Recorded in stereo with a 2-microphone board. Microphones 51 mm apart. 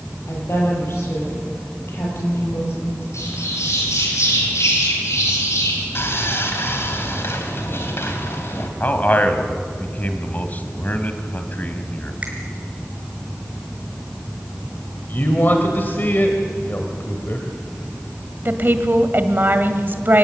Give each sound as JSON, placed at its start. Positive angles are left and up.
{"t": 0.3, "sound": "a woman speaking", "side_deg": 50, "distance_m": 10.0}
{"t": 3.1, "sound": "a bird", "side_deg": 60, "distance_m": 8.5}
{"t": 6.0, "sound": "sawing", "side_deg": 50, "distance_m": 3.0}
{"t": 8.8, "sound": "a man speaking", "side_deg": 35, "distance_m": 2.0}
{"t": 12.2, "sound": "a finger snap", "side_deg": -30, "distance_m": 5.0}
{"t": 15.1, "sound": "a man speaking", "side_deg": 40, "distance_m": 2.0}
{"t": 18.4, "sound": "a woman speaking", "side_deg": -45, "distance_m": 1.8}